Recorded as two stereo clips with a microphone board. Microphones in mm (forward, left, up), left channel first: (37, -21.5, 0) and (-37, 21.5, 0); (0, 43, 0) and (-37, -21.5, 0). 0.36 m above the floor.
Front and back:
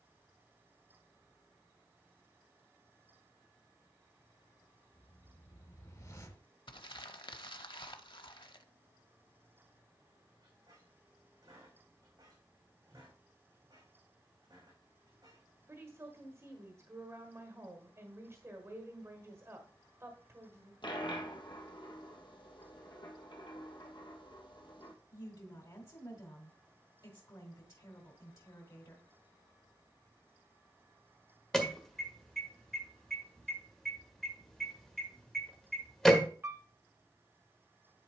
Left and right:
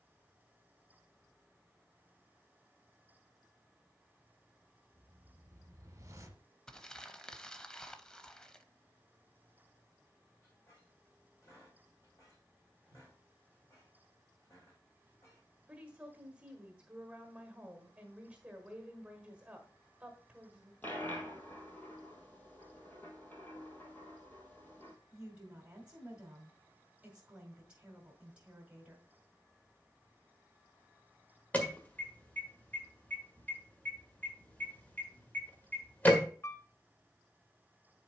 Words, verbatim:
Pretty silken seaweeds grew around my home and reached their waving branches up, up towards the... You do not answer, madame, exclaimed the terrible interrogator.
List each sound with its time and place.
4.9 s a whoosh: 75° right, 1.3 m
6.7 s crumpling: 20° right, 0.6 m
10.4 s a squeak: 110° left, 5.5 m
15.7 s a woman speaking: 175° left, 1.4 m
20.8 s a dropped coin: 5° right, 1.9 m
25.1 s a woman speaking: 50° right, 2 m
31.5 s an alarm: 45° left, 1.5 m
36.4 s a piano: 95° left, 0.6 m